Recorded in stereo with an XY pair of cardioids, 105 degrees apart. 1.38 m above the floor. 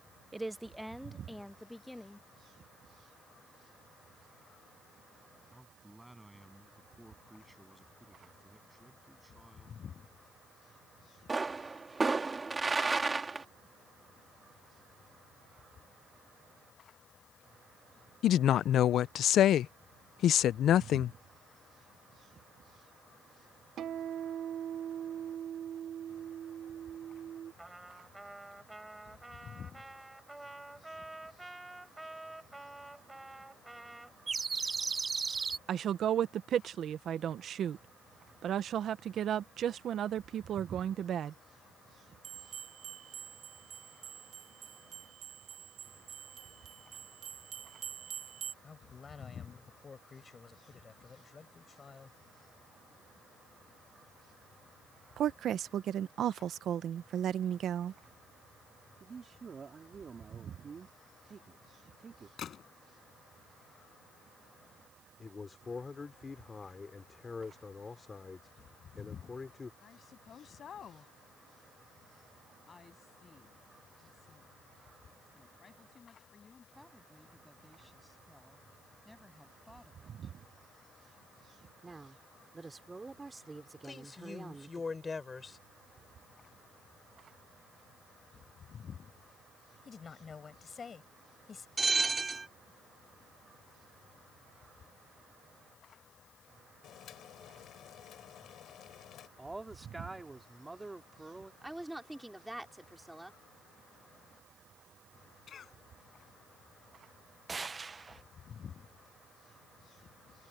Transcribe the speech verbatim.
It is the end and the beginning. How glad I am the poor creature was acquitted after that dreadful trial. He did not know what to say. He said nothing. I shall go with the Pytchley if I don't shoot, but I shall have to get up just when other people are going to bed. How glad I am that the poor creature was acquitted after that dreadful trial. Poor Chris will get an awful scolding for letting me go. To be sure, I will, my old fool. Take it, take it. It was four hundred feet high and terraced on all sides, and according to... I suppose so. I see. I see. A trifle too much for you, and probably the vivacious fellow never had thought of it. Now, let us roll up our sleeves again Please and hurry on. Please use your endeavors. He did not know what to say. He said... All the sky was mother of pearl. I was not thinking of that, said Priscilla.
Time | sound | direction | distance
0.3 | a woman speaking | 15° right | ?
5.5 | a man speaking | 5° right | ?
11.3 | a pop | 20° right | ?
18.2 | a woman speaking | 65° left | ?
23.8 | a guitar | 60° right | ?
27.6 | a trumpet | 10° right | ?
34.3 | a bird | 30° right | ?
35.7 | a woman speaking | 60° right | ?
42.2 | a bell | 60° right | ?
48.6 | a man speaking | 35° left | ?
55.2 | a woman speaking | 60° right | ?
59.0 | a man speaking | 35° right | ?
62.4 | a gunshot | 55° left | ?
65.2 | a man speaking | 30° left | ?
69.8 | a woman speaking | 50° left | ?
72.7 | a woman speaking | 35° left | ?
76.8 | a woman speaking | 10° left | ?
81.8 | a woman speaking | 20° right | ?
83.8 | a woman speaking | 30° left | ?
89.8 | a woman speaking | 40° left | ?
91.8 | a bell | 25° right | ?
96.8 | boiling | 70° left | ?
99.4 | a man speaking | 10° right | ?
101.6 | a woman speaking | 5° right | ?
105.5 | a cough | 50° left | ?
107.5 | a gunshot | 25° right | ?